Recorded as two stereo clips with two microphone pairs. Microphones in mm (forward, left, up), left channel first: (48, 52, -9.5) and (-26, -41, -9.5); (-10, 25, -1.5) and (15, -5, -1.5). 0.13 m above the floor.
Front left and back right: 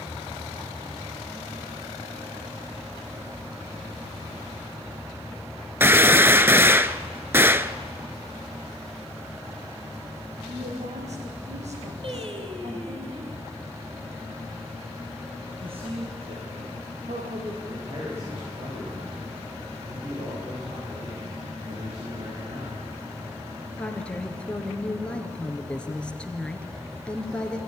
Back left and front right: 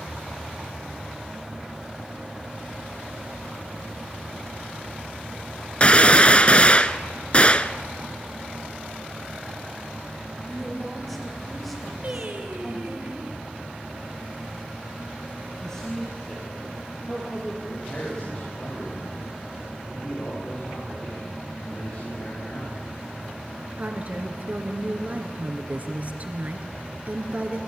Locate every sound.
5.8 s a gunshot: 170° left, 0.6 m
10.5 s a woman speaking: 140° right, 5.5 m
12.0 s singing: 95° right, 2.5 m
15.6 s a man speaking: 155° right, 3.5 m
17.6 s a man speaking: straight behind, 10 m
23.8 s a woman speaking: 25° right, 2 m